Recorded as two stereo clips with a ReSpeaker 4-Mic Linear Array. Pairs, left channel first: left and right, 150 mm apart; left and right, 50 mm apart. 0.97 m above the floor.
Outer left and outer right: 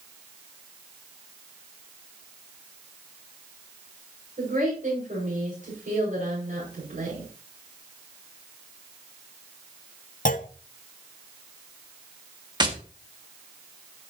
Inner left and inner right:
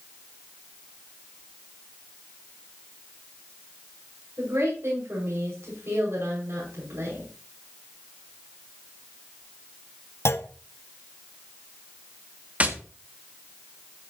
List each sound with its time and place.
4.4 s a woman speaking: 60° right (ahead or behind), 5 m
10.2 s a clunk: 60° left (ahead or behind), 0.6 m
12.6 s tapping: 30° right (ahead or behind), 1.5 m